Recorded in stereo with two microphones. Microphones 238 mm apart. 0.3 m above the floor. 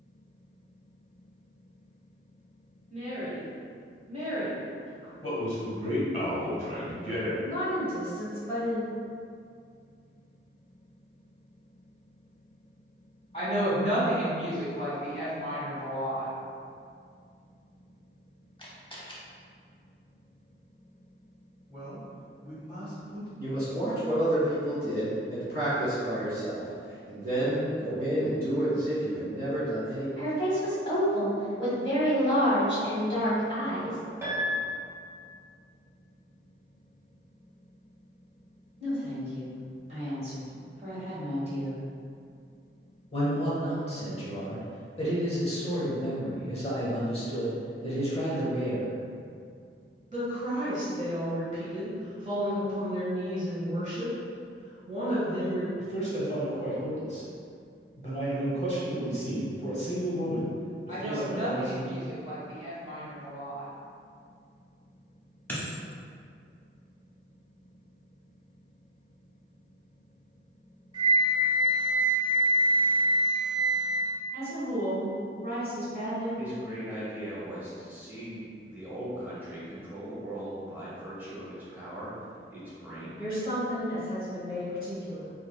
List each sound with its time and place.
2.9 s a woman speaking: 30° right (ahead or behind), 1.2 m
5.2 s a man speaking: 30° left (ahead or behind), 1.1 m
7.4 s a woman speaking: 10° left (ahead or behind), 0.9 m
13.3 s a woman speaking: 20° left (ahead or behind), 1.9 m
18.6 s a camera shutter: 20° left (ahead or behind), 0.7 m
21.7 s a man speaking: 5° right (ahead or behind), 1.7 m
23.4 s a man speaking: 40° right (ahead or behind), 1.8 m
30.2 s a woman speaking: 25° left (ahead or behind), 1.3 m
34.2 s a piano: 10° right (ahead or behind), 1.4 m
38.8 s a woman speaking: 25° right (ahead or behind), 1.7 m
43.1 s a man speaking: 25° left (ahead or behind), 1.0 m
50.1 s a woman speaking: 30° right (ahead or behind), 1.6 m
55.8 s a man speaking: 30° left (ahead or behind), 1.2 m
60.9 s a woman speaking: 30° right (ahead or behind), 1.2 m
65.5 s a dropped coin: 10° left (ahead or behind), 0.9 m
70.9 s a flute: 20° right (ahead or behind), 0.9 m
74.3 s a woman speaking: 25° left (ahead or behind), 1.9 m
76.4 s a man speaking: 10° right (ahead or behind), 1.0 m
83.2 s a woman speaking: 20° left (ahead or behind), 1.5 m